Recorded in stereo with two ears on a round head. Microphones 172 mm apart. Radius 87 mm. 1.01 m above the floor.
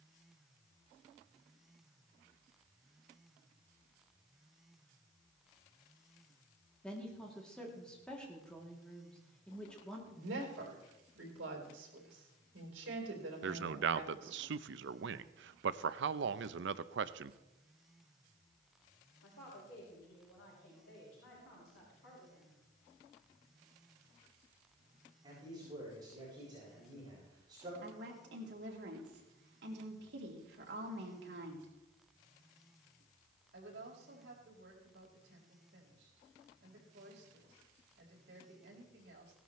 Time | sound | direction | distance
6.8 | a woman speaking | 5° left (ahead or behind) | 2.5 m
10.1 | a woman speaking | 70° right (ahead or behind) | 4 m
13.4 | a man speaking | 70° right (ahead or behind) | 0.6 m
19.2 | a woman speaking | 80° left | 5.5 m
25.2 | a man speaking | 20° right (ahead or behind) | 8 m
27.8 | a woman speaking | 65° right (ahead or behind) | 3 m
33.5 | a woman speaking | 60° right (ahead or behind) | 4.5 m